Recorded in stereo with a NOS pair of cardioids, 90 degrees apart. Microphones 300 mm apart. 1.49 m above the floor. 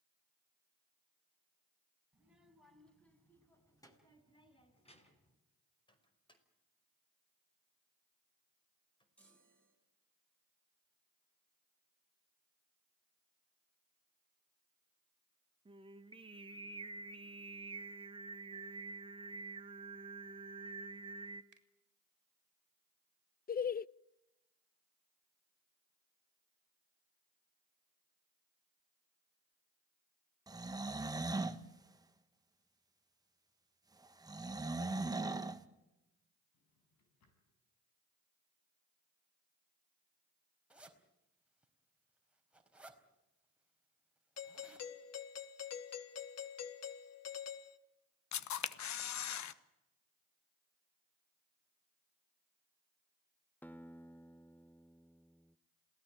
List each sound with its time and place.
2.1 s a child speaking: 5° right, 6.5 m; by 5.3 s 25° left, 8 m
5.9 s a microwave: 15° left, 5 m
9.2 s a chime: 5° left, 8.5 m
15.7 s singing: 20° right, 1.7 m
21.5 s a finger snap: 35° right, 3.5 m
23.5 s laughter: 30° left, 0.6 m
30.5 s snoring: 15° right, 1.7 m
36.5 s a drawer: 65° left, 7.5 m
40.7 s a zipper: 5° right, 4 m
44.4 s a doorbell: 60° left, 1.9 m
48.3 s a camera shutter: 70° left, 1.3 m
53.6 s a guitar: 5° left, 1.0 m